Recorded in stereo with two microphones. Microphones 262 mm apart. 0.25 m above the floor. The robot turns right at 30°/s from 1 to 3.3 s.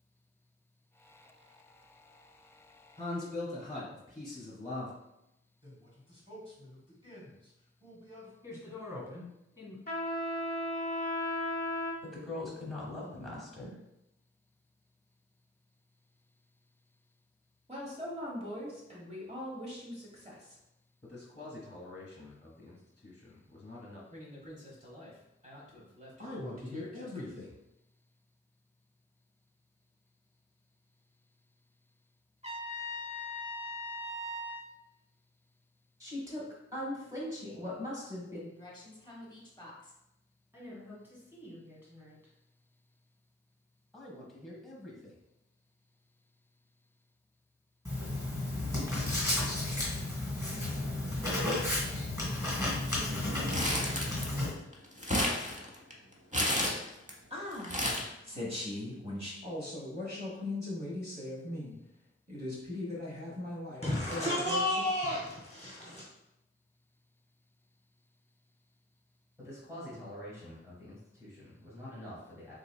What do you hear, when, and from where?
3.0 s a man speaking: 15° left (ahead or behind), 1.4 m; by 4.9 s 20° left (ahead or behind), 1.4 m
5.6 s a man speaking: 20° right (ahead or behind), 1.9 m
8.4 s a woman speaking: 10° right (ahead or behind), 1.7 m
9.9 s a trumpet: 35° left (ahead or behind), 0.7 m
12.0 s a woman speaking: centre (ahead or behind), 1.1 m
17.7 s a woman speaking: 25° right (ahead or behind), 1.0 m
21.0 s a man speaking: 20° left (ahead or behind), 1.1 m
24.1 s a man speaking: 30° right (ahead or behind), 1.2 m
26.2 s a man speaking: 30° right (ahead or behind), 2.0 m
32.4 s a trumpet: 25° right (ahead or behind), 0.6 m
36.0 s a woman speaking: 10° right (ahead or behind), 1.3 m
38.6 s a woman speaking: 15° left (ahead or behind), 1.0 m
40.5 s a woman speaking: 5° right (ahead or behind), 1.8 m
43.9 s a man speaking: centre (ahead or behind), 1.1 m
47.9 s writing: 10° right (ahead or behind), 1.9 m
53.5 s crumpling: 30° right (ahead or behind), 0.6 m
57.3 s a man speaking: 20° right (ahead or behind), 1.0 m
59.4 s a woman speaking: 40° right (ahead or behind), 1.4 m
63.8 s a shout: 25° left (ahead or behind), 1.5 m
69.4 s a man speaking: 10° right (ahead or behind), 1.6 m